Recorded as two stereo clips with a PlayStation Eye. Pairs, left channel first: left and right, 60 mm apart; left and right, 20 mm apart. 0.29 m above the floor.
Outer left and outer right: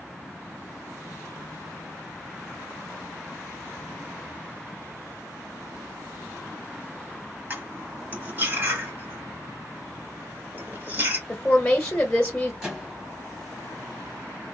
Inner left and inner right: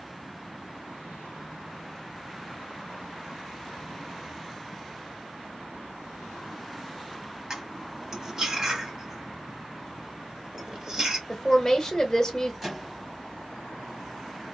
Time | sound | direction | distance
7.5 | cutlery clinking | 35° right (ahead or behind) | 1.1 m
11.3 | a woman speaking | 10° left (ahead or behind) | 0.9 m
12.6 | a microwave | 10° right (ahead or behind) | 2.0 m